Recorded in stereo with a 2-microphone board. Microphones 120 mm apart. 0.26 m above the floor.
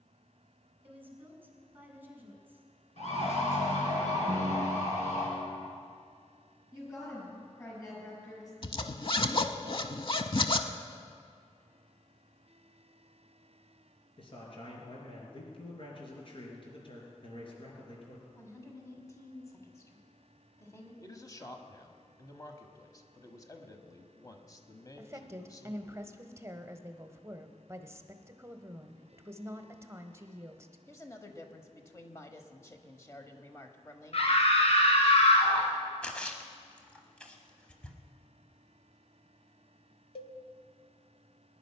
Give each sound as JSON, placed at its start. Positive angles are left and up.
{"t": 0.8, "sound": "a woman speaking", "side_deg": -15, "distance_m": 3.0}
{"t": 3.0, "sound": "a siren", "side_deg": 70, "distance_m": 3.5}
{"t": 4.3, "sound": "a piano", "side_deg": -40, "distance_m": 1.0}
{"t": 6.7, "sound": "a woman speaking", "side_deg": 25, "distance_m": 6.0}
{"t": 8.6, "sound": "a zipper", "side_deg": 45, "distance_m": 0.8}
{"t": 14.2, "sound": "a man speaking", "side_deg": 50, "distance_m": 4.0}
{"t": 18.3, "sound": "a woman speaking", "side_deg": 25, "distance_m": 2.0}
{"t": 21.0, "sound": "a man speaking", "side_deg": 30, "distance_m": 1.3}
{"t": 25.0, "sound": "a woman speaking", "side_deg": -25, "distance_m": 0.9}
{"t": 30.9, "sound": "a woman speaking", "side_deg": 25, "distance_m": 1.2}
{"t": 34.1, "sound": "a scream", "side_deg": 55, "distance_m": 2.5}
{"t": 36.0, "sound": "a splash", "side_deg": 10, "distance_m": 1.3}
{"t": 40.1, "sound": "a cowbell", "side_deg": 50, "distance_m": 0.8}